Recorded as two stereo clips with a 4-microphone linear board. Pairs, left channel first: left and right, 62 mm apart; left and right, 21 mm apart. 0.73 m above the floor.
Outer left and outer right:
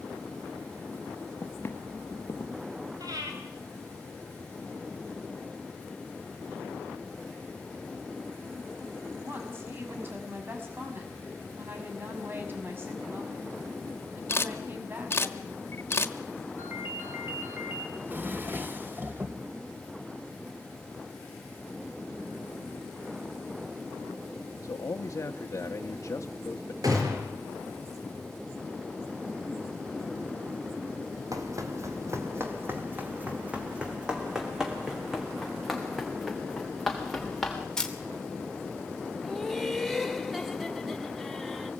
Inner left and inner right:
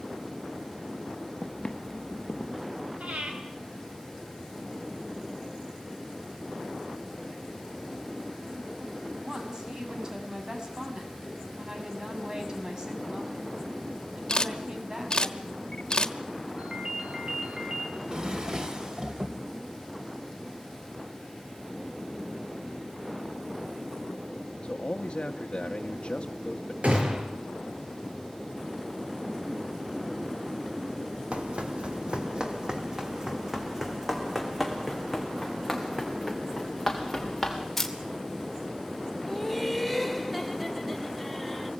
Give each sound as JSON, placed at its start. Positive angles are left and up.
{"t": 1.4, "sound": "footsteps", "side_deg": 35, "distance_m": 0.9}
{"t": 3.0, "sound": "breathing", "side_deg": -80, "distance_m": 4.5}
{"t": 9.2, "sound": "a woman speaking", "side_deg": -35, "distance_m": 6.0}
{"t": 14.3, "sound": "a camera shutter", "side_deg": 40, "distance_m": 1.3}
{"t": 16.6, "sound": "a ringtone", "side_deg": -45, "distance_m": 3.5}
{"t": 18.0, "sound": "a drawer", "side_deg": -35, "distance_m": 2.5}
{"t": 24.6, "sound": "a man speaking", "side_deg": 55, "distance_m": 0.9}
{"t": 26.8, "sound": "a gunshot", "side_deg": -85, "distance_m": 5.5}
{"t": 31.3, "sound": "running footsteps", "side_deg": -65, "distance_m": 2.0}
{"t": 37.8, "sound": "a camera shutter", "side_deg": 10, "distance_m": 2.5}
{"t": 39.2, "sound": "laughter", "side_deg": 0, "distance_m": 1.7}